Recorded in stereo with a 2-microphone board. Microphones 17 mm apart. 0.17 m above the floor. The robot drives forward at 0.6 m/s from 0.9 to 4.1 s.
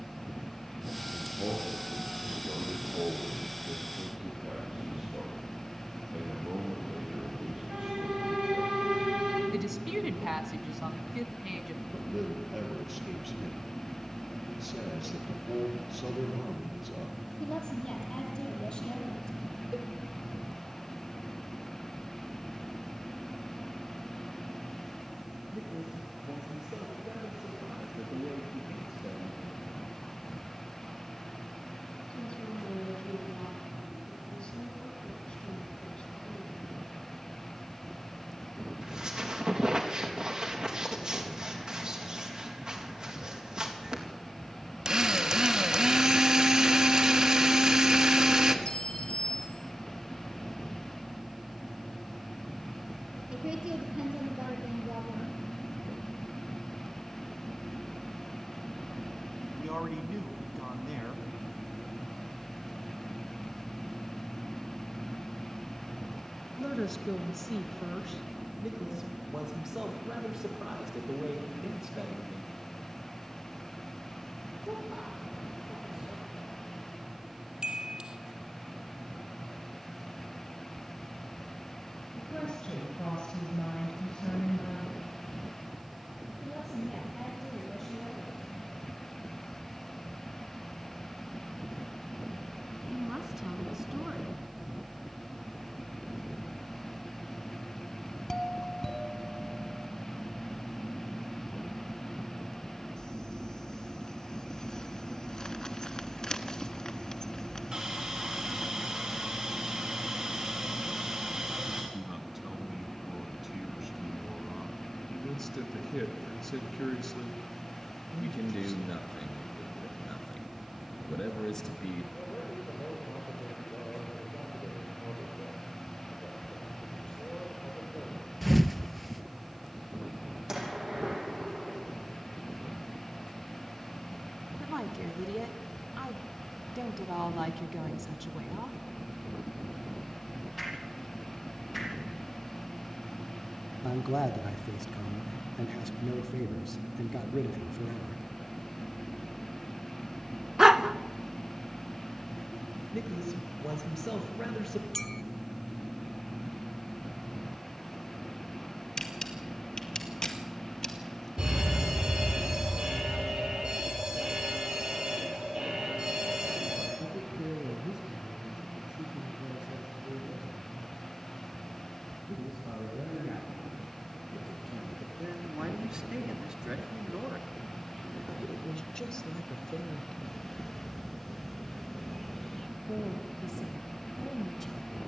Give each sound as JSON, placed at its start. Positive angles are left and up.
{"t": 1.1, "sound": "a man speaking", "side_deg": -70, "distance_m": 3.5}
{"t": 7.7, "sound": "a violin", "side_deg": -75, "distance_m": 9.0}
{"t": 9.5, "sound": "a woman speaking", "side_deg": -15, "distance_m": 1.0}
{"t": 11.9, "sound": "a man speaking", "side_deg": -10, "distance_m": 3.5}
{"t": 17.4, "sound": "a woman speaking", "side_deg": 55, "distance_m": 6.0}
{"t": 19.7, "sound": "a cowbell", "side_deg": -45, "distance_m": 3.0}
{"t": 25.5, "sound": "a man speaking", "side_deg": -50, "distance_m": 3.0}
{"t": 32.1, "sound": "a woman speaking", "side_deg": 75, "distance_m": 5.5}
{"t": 38.8, "sound": "a squeak", "side_deg": -50, "distance_m": 4.0}
{"t": 44.9, "sound": "a drill", "side_deg": -45, "distance_m": 1.5}
{"t": 48.6, "sound": "a clink", "side_deg": 75, "distance_m": 6.0}
{"t": 53.3, "sound": "a woman speaking", "side_deg": -75, "distance_m": 5.5}
{"t": 59.6, "sound": "a man speaking", "side_deg": 0, "distance_m": 1.0}
{"t": 66.6, "sound": "a woman speaking", "side_deg": 10, "distance_m": 2.0}
{"t": 68.6, "sound": "a man speaking", "side_deg": -40, "distance_m": 4.5}
{"t": 74.7, "sound": "a woman speaking", "side_deg": -45, "distance_m": 9.5}
{"t": 77.6, "sound": "a chime", "side_deg": -75, "distance_m": 1.5}
{"t": 82.2, "sound": "a woman speaking", "side_deg": 60, "distance_m": 3.0}
{"t": 86.4, "sound": "a woman speaking", "side_deg": 10, "distance_m": 4.0}
{"t": 92.8, "sound": "a woman speaking", "side_deg": -30, "distance_m": 1.7}
{"t": 98.3, "sound": "a doorbell", "side_deg": 30, "distance_m": 1.8}
{"t": 103.0, "sound": "crumpling", "side_deg": 45, "distance_m": 1.3}
{"t": 107.7, "sound": "a hiss", "side_deg": -65, "distance_m": 4.0}
{"t": 111.9, "sound": "a man speaking", "side_deg": -15, "distance_m": 1.5}
{"t": 115.1, "sound": "a man speaking", "side_deg": 15, "distance_m": 1.7}
{"t": 118.2, "sound": "a man speaking", "side_deg": 30, "distance_m": 2.5}
{"t": 122.1, "sound": "a man speaking", "side_deg": 65, "distance_m": 5.0}
{"t": 128.4, "sound": "a thud", "side_deg": 5, "distance_m": 1.0}
{"t": 130.5, "sound": "a gunshot", "side_deg": -40, "distance_m": 8.0}
{"t": 134.6, "sound": "a woman speaking", "side_deg": 0, "distance_m": 1.0}
{"t": 140.6, "sound": "a whoosh", "side_deg": 0, "distance_m": 5.5}
{"t": 143.8, "sound": "a man speaking", "side_deg": 15, "distance_m": 1.0}
{"t": 150.6, "sound": "a dog barking", "side_deg": -30, "distance_m": 0.6}
{"t": 152.9, "sound": "a man speaking", "side_deg": 20, "distance_m": 3.5}
{"t": 154.9, "sound": "a clink", "side_deg": 25, "distance_m": 0.6}
{"t": 159.0, "sound": "a camera shutter", "side_deg": 45, "distance_m": 2.0}
{"t": 161.4, "sound": "an alarm", "side_deg": -70, "distance_m": 7.5}
{"t": 167.0, "sound": "a man speaking", "side_deg": -50, "distance_m": 3.0}
{"t": 172.3, "sound": "a man speaking", "side_deg": 10, "distance_m": 4.0}
{"t": 175.2, "sound": "a man speaking", "side_deg": -50, "distance_m": 2.0}
{"t": 178.3, "sound": "a woman speaking", "side_deg": 45, "distance_m": 1.4}
{"t": 180.2, "sound": "a bird", "side_deg": 20, "distance_m": 1.9}
{"t": 182.8, "sound": "a woman speaking", "side_deg": 15, "distance_m": 3.0}